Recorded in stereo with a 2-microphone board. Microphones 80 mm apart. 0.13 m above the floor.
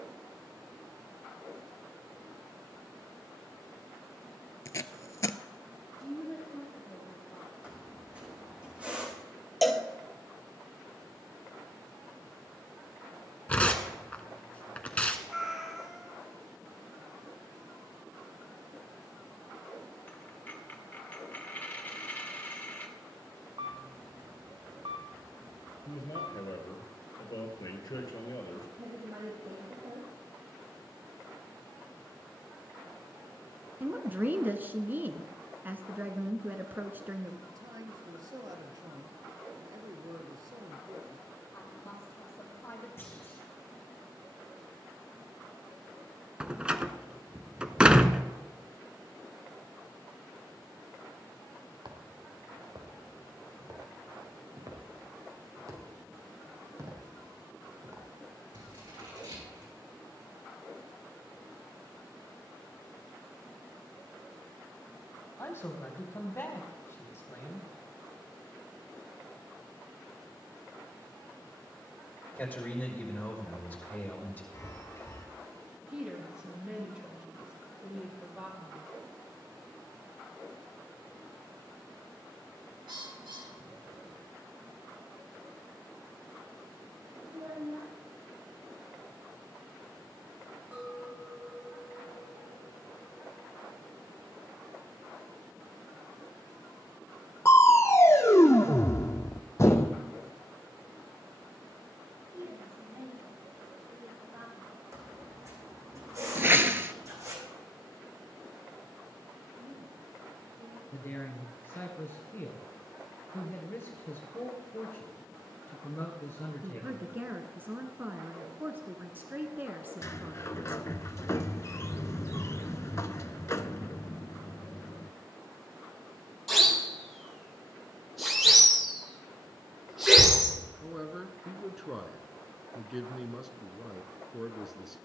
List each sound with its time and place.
4.7 s tape being pulled: 40° left (ahead or behind), 0.6 m
6.0 s a woman speaking: 5° left (ahead or behind), 5.5 m
7.6 s a squeak: 15° right (ahead or behind), 6 m
9.6 s a cowbell: centre (ahead or behind), 1.6 m
13.5 s tearing paper: 20° left (ahead or behind), 1.4 m
15.3 s a cat meowing: 5° right (ahead or behind), 1.3 m
20.1 s a dropped coin: 20° left (ahead or behind), 3 m
23.6 s a camera shutter: 75° right (ahead or behind), 1.6 m
25.9 s a man speaking: 55° left (ahead or behind), 3 m
28.8 s a woman speaking: 55° right (ahead or behind), 5.5 m
33.8 s a woman speaking: 25° right (ahead or behind), 1.2 m
37.5 s a man speaking: 50° right (ahead or behind), 2 m
41.5 s a woman speaking: 35° left (ahead or behind), 3 m
43.0 s a clunk: 30° left (ahead or behind), 5 m
46.4 s a door slam: 15° right (ahead or behind), 0.8 m
51.9 s footsteps: 75° right (ahead or behind), 2.5 m; by 58.0 s 45° right (ahead or behind), 7 m
58.5 s scissors: 65° right (ahead or behind), 6 m
65.4 s a man speaking: 35° left (ahead or behind), 4 m
72.4 s a man speaking: 20° left (ahead or behind), 5 m
74.5 s a chime: 35° left (ahead or behind), 1.9 m
75.9 s a woman speaking: 15° right (ahead or behind), 5 m
82.9 s a bird: 75° right (ahead or behind), 4 m
87.3 s a child speaking: 40° right (ahead or behind), 8 m
90.7 s a clink: 20° right (ahead or behind), 4.5 m
97.5 s crushing: 35° left (ahead or behind), 1.0 m
102.3 s a woman speaking: 35° right (ahead or behind), 9 m
104.9 s a squeak: 45° right (ahead or behind), 6.5 m
106.3 s a whoosh: 30° right (ahead or behind), 0.8 m
109.6 s a woman speaking: 60° right (ahead or behind), 3 m
110.9 s a man speaking: 30° left (ahead or behind), 2.5 m
116.6 s a woman speaking: 25° right (ahead or behind), 1.2 m
120.0 s a sliding door: 40° left (ahead or behind), 0.6 m
126.5 s a siren: centre (ahead or behind), 6 m; by 130.5 s 5° right (ahead or behind), 4 m
130.8 s a man speaking: 5° right (ahead or behind), 1.2 m